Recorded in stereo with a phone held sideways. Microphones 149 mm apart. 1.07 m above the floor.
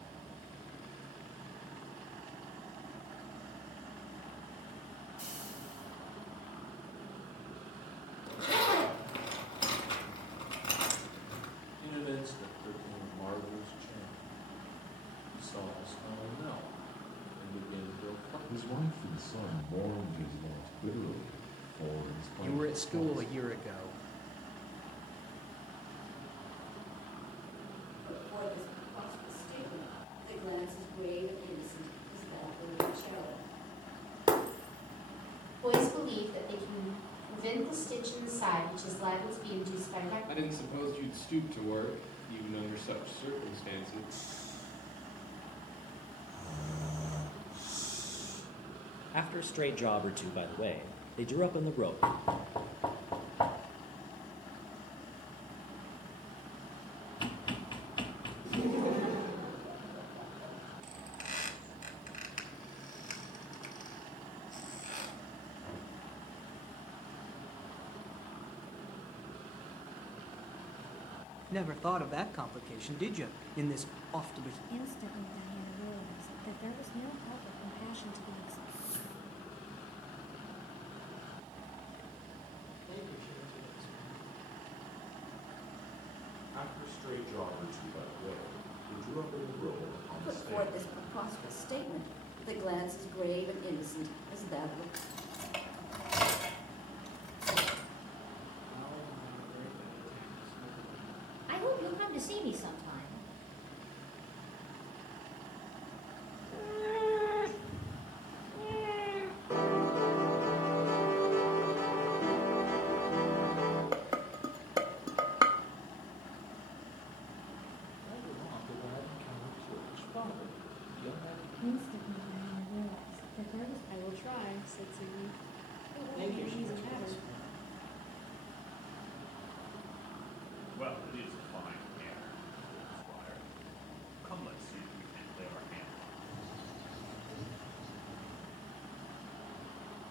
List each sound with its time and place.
5.2 s frying: 60° right (ahead or behind), 3 m
8.3 s a zipper: 35° left (ahead or behind), 2.5 m
11.8 s a man speaking: 35° left (ahead or behind), 2.5 m
18.5 s a man speaking: 75° left (ahead or behind), 1.3 m
22.4 s a man speaking: 5° right (ahead or behind), 0.7 m
27.9 s a woman speaking: 35° right (ahead or behind), 6.5 m
32.8 s breaking glass: 35° right (ahead or behind), 1.1 m
35.6 s a woman speaking: 35° right (ahead or behind), 6 m
40.3 s a man speaking: 75° left (ahead or behind), 1.8 m
44.1 s snoring: 20° left (ahead or behind), 5.5 m
49.1 s a man speaking: 60° left (ahead or behind), 0.7 m
52.0 s knocking: 30° left (ahead or behind), 0.8 m
58.4 s laughter: 70° right (ahead or behind), 4 m
60.8 s a squeak: 60° left (ahead or behind), 1.3 m
65.6 s knocking: centre (ahead or behind), 2.5 m
71.5 s a man speaking: 5° right (ahead or behind), 0.7 m
74.7 s a woman speaking: 50° left (ahead or behind), 0.7 m
78.7 s a whoosh: 45° left (ahead or behind), 1.3 m
82.9 s a man speaking: 30° left (ahead or behind), 3.5 m
86.5 s a man speaking: 25° right (ahead or behind), 3.5 m
90.1 s a woman speaking: 25° left (ahead or behind), 1.7 m
94.9 s keys jangling: 5° left (ahead or behind), 3 m
98.7 s a man speaking: 70° right (ahead or behind), 1.9 m
101.5 s a woman speaking: 55° right (ahead or behind), 1.9 m
106.4 s a cat meowing: 10° left (ahead or behind), 1.0 m
109.5 s a piano: 20° right (ahead or behind), 3 m
113.9 s dishes clattering: 25° right (ahead or behind), 0.7 m
118.0 s a man speaking: 40° left (ahead or behind), 1.6 m
121.6 s a woman speaking: 45° left (ahead or behind), 1.0 m
123.9 s a woman speaking: 55° left (ahead or behind), 1.1 m
126.2 s a man speaking: 60° right (ahead or behind), 3 m
130.8 s a man speaking: 10° left (ahead or behind), 1.4 m
136.2 s a bird: 40° right (ahead or behind), 5.5 m